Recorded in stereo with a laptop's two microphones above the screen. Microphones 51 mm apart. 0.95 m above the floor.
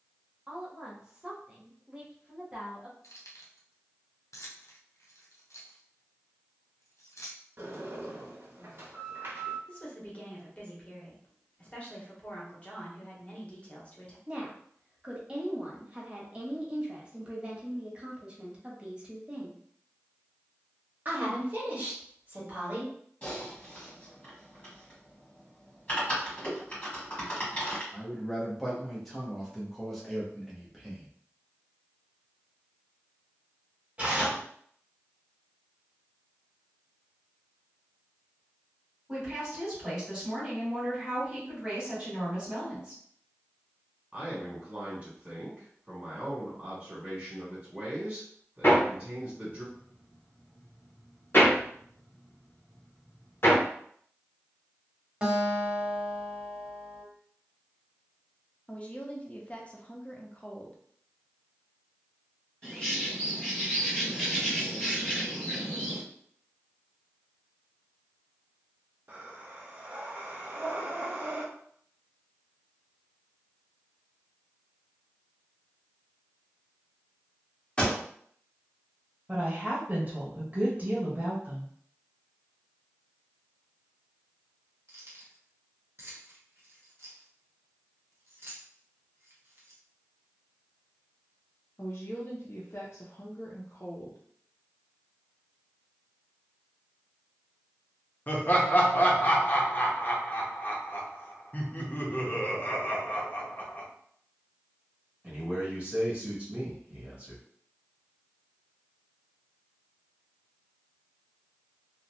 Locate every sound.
0.5 s a woman speaking: 20° right (ahead or behind), 0.8 m
3.0 s keys jangling: 80° left, 0.6 m
7.6 s a sliding door: 55° right (ahead or behind), 0.9 m
9.7 s a woman speaking: 25° left (ahead or behind), 1.1 m
14.3 s a woman speaking: 20° right (ahead or behind), 1.1 m
21.1 s a woman speaking: 35° right (ahead or behind), 1.2 m
23.2 s typing on a keyboard: 30° left (ahead or behind), 1.6 m
27.9 s a man speaking: centre (ahead or behind), 0.8 m
34.0 s tearing paper: 25° right (ahead or behind), 1.1 m
39.1 s a woman speaking: 15° right (ahead or behind), 1.4 m
44.1 s a man speaking: 30° right (ahead or behind), 1.6 m
48.6 s hammering: 45° left (ahead or behind), 0.7 m
55.2 s a guitar: 20° right (ahead or behind), 1.0 m
58.7 s a woman speaking: 25° left (ahead or behind), 0.6 m
62.6 s a bird: 15° left (ahead or behind), 1.4 m
69.1 s breathing: 40° right (ahead or behind), 0.7 m
77.8 s a pop: 20° left (ahead or behind), 0.9 m
79.3 s a woman speaking: 40° right (ahead or behind), 1.3 m
84.9 s keys jangling: 60° right (ahead or behind), 0.8 m
91.8 s a woman speaking: 55° left (ahead or behind), 0.5 m
98.3 s laughter: 35° left (ahead or behind), 0.7 m
105.2 s a man speaking: 30° right (ahead or behind), 1.5 m